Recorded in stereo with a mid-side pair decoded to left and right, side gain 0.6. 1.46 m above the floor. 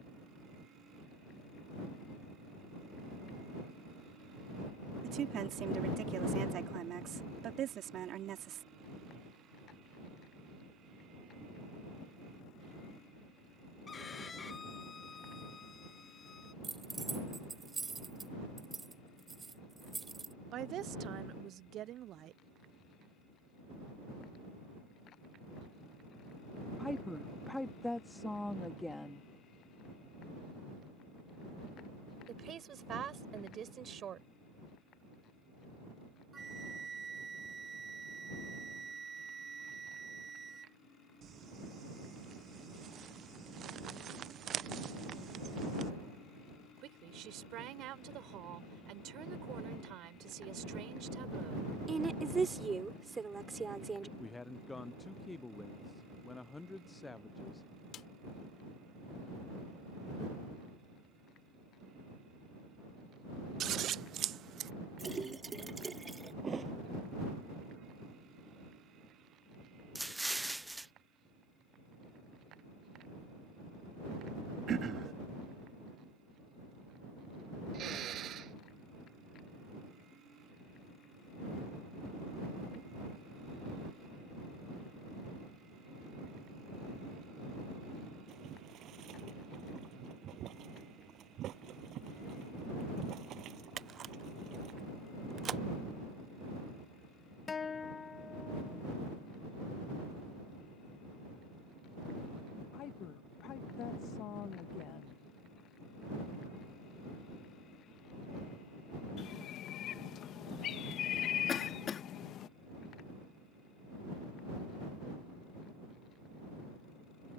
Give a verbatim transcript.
The two pence seemed a ridiculous anticlimax, but businessmen are necessary. By this time, it was getting light. Piper, pipe that song again. The pace was fast and the distance short. Quickly, she sprang out into the hall and turned the corner in time to see a strange tableau. Anna, is this you? Said Alexia Alexandra. We hadn't gone two cable lengths when a hundred savages... song again.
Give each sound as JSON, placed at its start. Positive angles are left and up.
{"t": 5.0, "sound": "a woman speaking", "azimuth_deg": -55}
{"t": 13.9, "sound": "a violin", "azimuth_deg": 30}
{"t": 16.6, "sound": "keys jangling", "azimuth_deg": -20}
{"t": 20.5, "sound": "a woman speaking", "azimuth_deg": -55}
{"t": 26.8, "sound": "a woman speaking", "azimuth_deg": 10}
{"t": 32.3, "sound": "a woman speaking", "azimuth_deg": -45}
{"t": 36.3, "sound": "a flute", "azimuth_deg": -30}
{"t": 41.2, "sound": "crumpling", "azimuth_deg": -50}
{"t": 46.8, "sound": "a woman speaking", "azimuth_deg": -60}
{"t": 51.9, "sound": "a woman speaking", "azimuth_deg": -25}
{"t": 54.2, "sound": "a man speaking", "azimuth_deg": 15}
{"t": 57.9, "sound": "a snare drum", "azimuth_deg": 55}
{"t": 63.6, "sound": "scissors", "azimuth_deg": -50}
{"t": 65.0, "sound": "a splash", "azimuth_deg": -20}
{"t": 66.4, "sound": "a thud", "azimuth_deg": -30}
{"t": 70.0, "sound": "an explosion", "azimuth_deg": -5}
{"t": 74.7, "sound": "throat clearing", "azimuth_deg": -45}
{"t": 77.7, "sound": "a drill", "azimuth_deg": -50}
{"t": 88.3, "sound": "boiling", "azimuth_deg": -55}
{"t": 93.8, "sound": "a camera shutter", "azimuth_deg": -45}
{"t": 97.5, "sound": "a guitar", "azimuth_deg": 30}
{"t": 102.7, "sound": "a woman speaking", "azimuth_deg": 65}
{"t": 109.2, "sound": "a bird", "azimuth_deg": 55}
{"t": 111.5, "sound": "a cough", "azimuth_deg": 40}